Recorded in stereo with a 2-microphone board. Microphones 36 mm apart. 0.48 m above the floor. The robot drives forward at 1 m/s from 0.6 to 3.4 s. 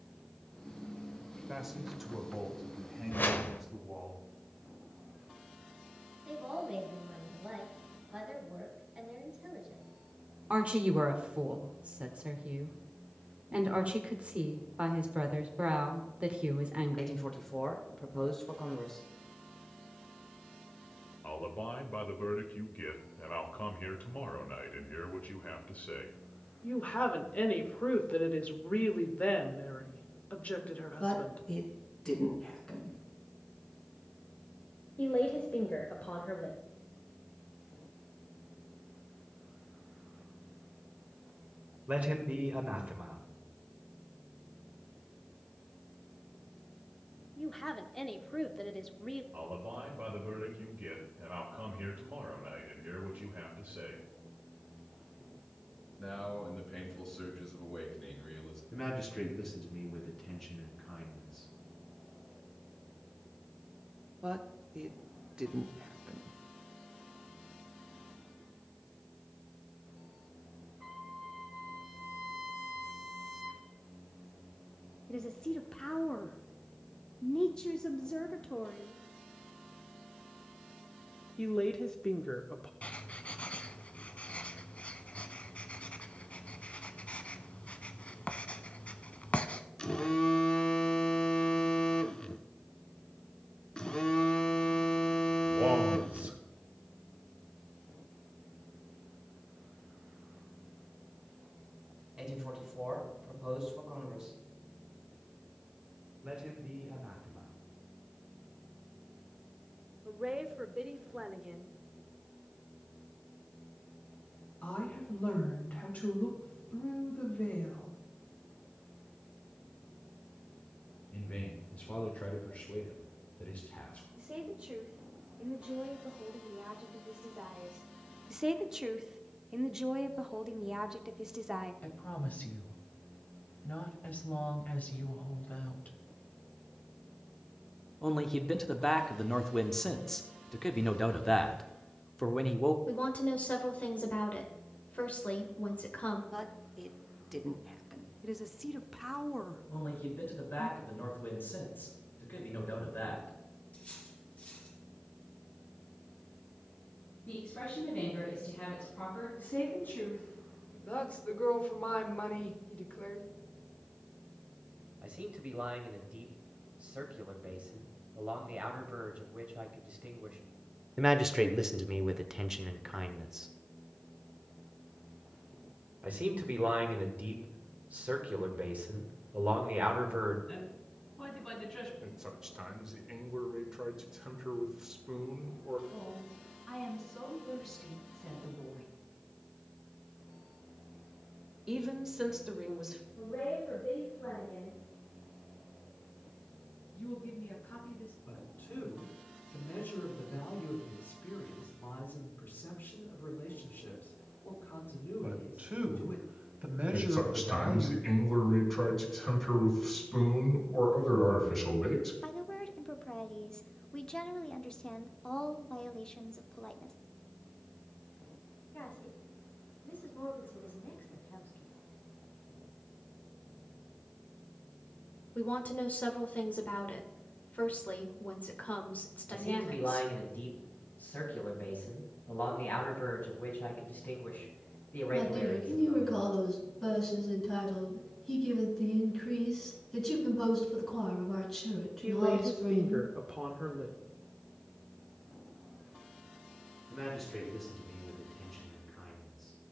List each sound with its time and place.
1.5 s a man speaking: 10° right (ahead or behind), 1.9 m; by 4.1 s 5° right (ahead or behind), 3.5 m
3.1 s a whoosh: 65° left (ahead or behind), 0.9 m; by 3.6 s 75° left (ahead or behind), 0.8 m
6.2 s a woman speaking: 20° right (ahead or behind), 4 m
10.5 s a woman speaking: 35° right (ahead or behind), 1.6 m
17.0 s a man speaking: 10° left (ahead or behind), 1.1 m
21.2 s a man speaking: 45° left (ahead or behind), 1.7 m
26.6 s a woman speaking: 45° left (ahead or behind), 1.4 m
31.0 s a woman speaking: 20° left (ahead or behind), 5 m
35.0 s a woman speaking: 50° left (ahead or behind), 1.4 m
41.9 s a man speaking: 45° right (ahead or behind), 2.0 m
47.4 s a woman speaking: 10° left (ahead or behind), 0.8 m
49.3 s a man speaking: 50° right (ahead or behind), 2.5 m
56.0 s a man speaking: 10° left (ahead or behind), 5 m
58.7 s a man speaking: 10° left (ahead or behind), 4.5 m
64.2 s a woman speaking: 25° right (ahead or behind), 0.8 m
70.8 s a trumpet: centre (ahead or behind), 2.5 m
75.1 s a woman speaking: 25° left (ahead or behind), 0.7 m
81.4 s a woman speaking: 20° left (ahead or behind), 0.8 m
82.8 s writing: 40° left (ahead or behind), 0.7 m
89.8 s a phone buzzing: 25° left (ahead or behind), 0.6 m
95.5 s a man speaking: 55° right (ahead or behind), 2 m
102.2 s a man speaking: 15° right (ahead or behind), 5 m
106.2 s a man speaking: 25° right (ahead or behind), 1.7 m
110.0 s a woman speaking: 20° right (ahead or behind), 1.0 m
114.6 s a woman speaking: 45° left (ahead or behind), 3 m
121.1 s a man speaking: 45° left (ahead or behind), 1.6 m
124.2 s a woman speaking: 35° right (ahead or behind), 2.0 m
128.3 s a woman speaking: 15° right (ahead or behind), 0.9 m
131.8 s a woman speaking: 50° left (ahead or behind), 2 m
138.0 s a man speaking: 10° left (ahead or behind), 0.9 m
142.9 s a woman speaking: 45° left (ahead or behind), 1.5 m
146.3 s a woman speaking: centre (ahead or behind), 1.2 m
148.2 s a woman speaking: 5° right (ahead or behind), 0.7 m
149.7 s a man speaking: 80° left, 5 m
153.7 s cutlery clinking: 40° left (ahead or behind), 5.5 m
157.3 s a woman speaking: 55° left (ahead or behind), 6 m
159.4 s a woman speaking: 75° left (ahead or behind), 4.5 m
160.9 s a woman speaking: 45° left (ahead or behind), 1.8 m
165.0 s a man speaking: 40° right (ahead or behind), 2 m
171.0 s a man speaking: 15° right (ahead or behind), 1.2 m
176.0 s a man speaking: 50° right (ahead or behind), 2 m
180.5 s a man speaking: 15° left (ahead or behind), 6 m
182.0 s a man speaking: 15° right (ahead or behind), 1.8 m
185.9 s a woman speaking: 5° left (ahead or behind), 5.5 m
191.7 s a woman speaking: 15° right (ahead or behind), 2.0 m
193.2 s a woman speaking: 65° left (ahead or behind), 5.5 m
196.9 s a woman speaking: 70° left (ahead or behind), 5.5 m
198.2 s a man speaking: 80° left, 4.5 m
205.2 s a man speaking: 50° right (ahead or behind), 2.5 m
206.9 s a man speaking: 10° left (ahead or behind), 5.5 m
212.2 s a woman speaking: 25° left (ahead or behind), 0.9 m
218.7 s a woman speaking: 70° left (ahead or behind), 3 m
225.3 s a woman speaking: 50° left (ahead or behind), 1.7 m
229.3 s a man speaking: 65° left (ahead or behind), 4 m
235.1 s a woman speaking: 10° left (ahead or behind), 5.5 m
242.0 s a woman speaking: 20° right (ahead or behind), 1.2 m
246.9 s a man speaking: 5° left (ahead or behind), 5 m